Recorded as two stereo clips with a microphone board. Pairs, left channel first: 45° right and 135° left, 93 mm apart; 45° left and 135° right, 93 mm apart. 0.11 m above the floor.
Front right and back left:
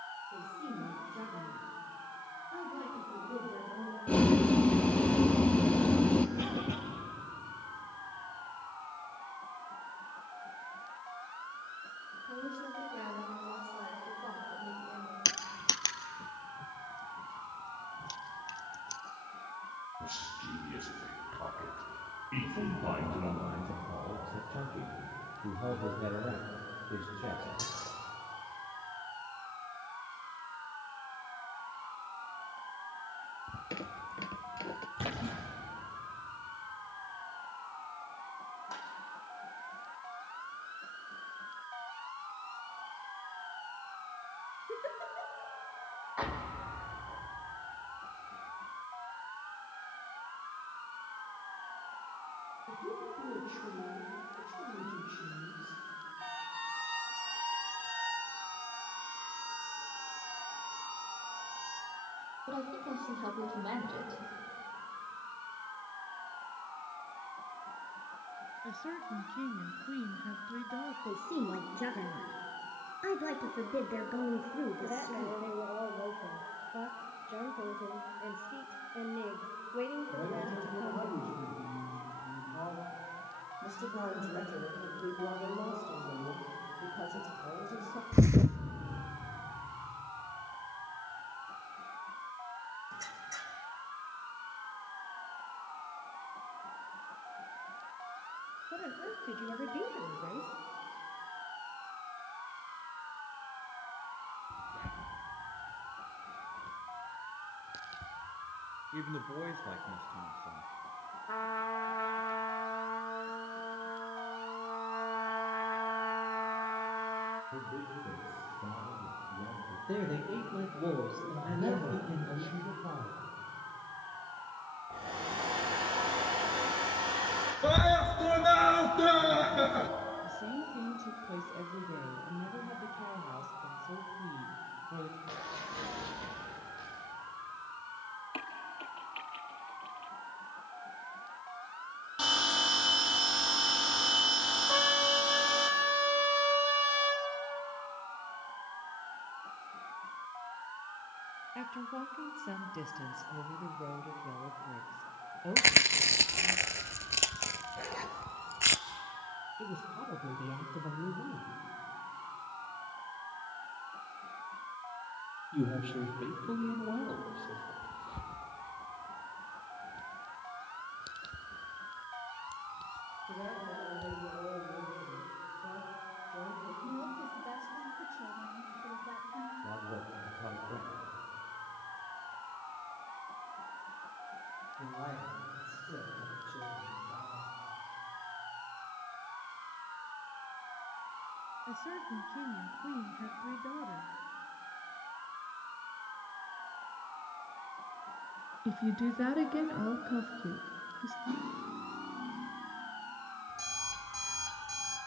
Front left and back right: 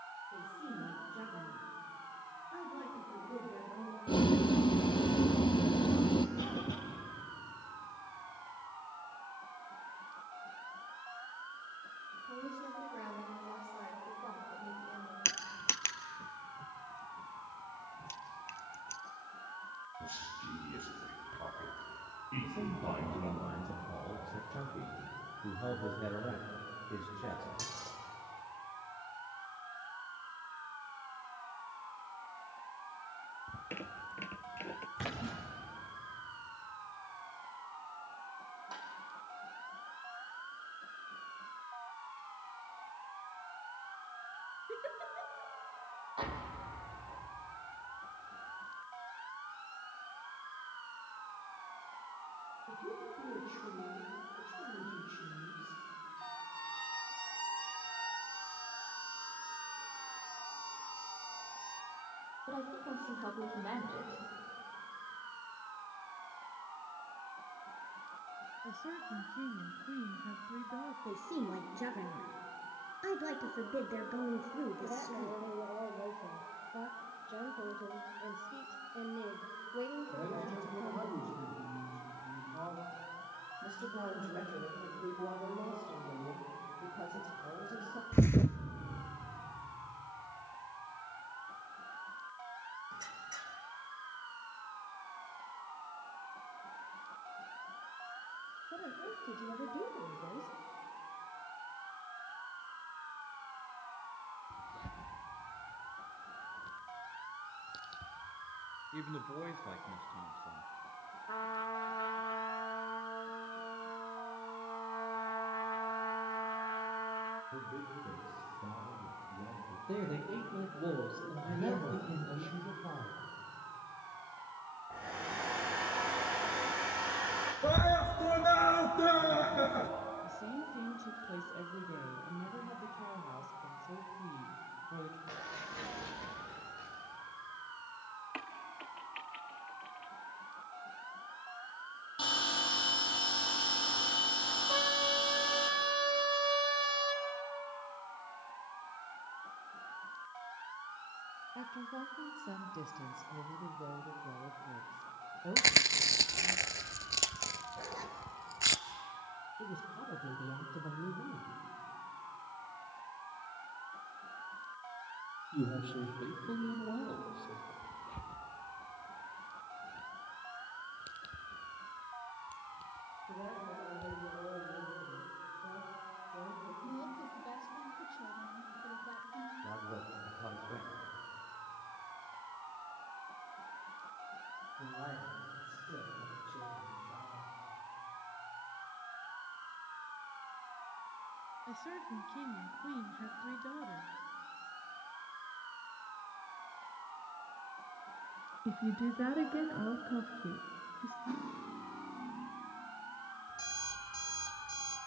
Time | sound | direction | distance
0.3 | a woman speaking | 175° right | 9.5 m
4.1 | boiling | 30° left | 1.3 m
6.4 | a cough | 80° left | 3 m
12.2 | a woman speaking | 175° left | 9 m
15.2 | crushing | 10° right | 1.1 m
20.0 | a man speaking | 155° right | 6 m
22.4 | a man speaking | 135° left | 5 m
27.6 | dishes clattering | 85° right | 3 m
33.5 | a squeak | 15° right | 0.6 m
35.0 | a splash | 140° left | 5.5 m
38.7 | tapping | 100° right | 5 m
44.7 | a giggle | 70° right | 1.6 m
46.2 | an explosion | 150° right | 3 m
52.7 | a woman speaking | 165° right | 9.5 m
56.2 | a violin | 65° left | 5 m
62.5 | a woman speaking | 155° left | 5 m
68.6 | a woman speaking | 125° right | 1.2 m
71.0 | a woman speaking | 100° right | 2 m
74.8 | a woman speaking | 160° right | 2.5 m
80.1 | a man speaking | 80° right | 6.5 m
83.6 | a woman speaking | 100° right | 6 m
88.1 | a thud | 95° left | 0.6 m
92.9 | a squeak | 175° right | 1.6 m
98.7 | a woman speaking | 25° left | 2.5 m
104.5 | a crack | 65° left | 2 m
108.9 | a woman speaking | 170° left | 1.2 m
111.3 | a trumpet | 5° left | 2 m
117.5 | a man speaking | 105° right | 4.5 m
119.9 | a man speaking | 150° right | 4 m
121.5 | a man speaking | 150° left | 4 m
124.9 | a hair dryer | 155° left | 3.5 m
127.6 | a scream | 45° left | 1.3 m
130.2 | a woman speaking | straight behind | 3 m
135.3 | tearing paper | 175° left | 8 m
138.3 | a crack | 50° right | 2.5 m
142.2 | a bell | 50° left | 4.5 m
144.7 | a trumpet | 155° right | 2.0 m
151.6 | a woman speaking | 130° right | 1.8 m
155.6 | chewing | 175° right | 0.6 m
157.8 | a zipper | 120° right | 2 m
159.6 | a woman speaking | 30° left | 2.5 m
165.5 | a man speaking | 30° left | 3.5 m
167.8 | a crack | 25° right | 0.9 m
173.3 | a woman speaking | 145° right | 6.5 m
176.8 | a woman speaking | 80° left | 4 m
179.6 | a man speaking | 155° left | 8 m
184.8 | a man speaking | 105° right | 9 m
191.7 | a woman speaking | 45° right | 1.2 m
198.7 | a woman speaking | 130° right | 1.1 m
201.2 | cutlery clinking | 170° left | 9 m
203.5 | an alarm clock | 85° left | 3 m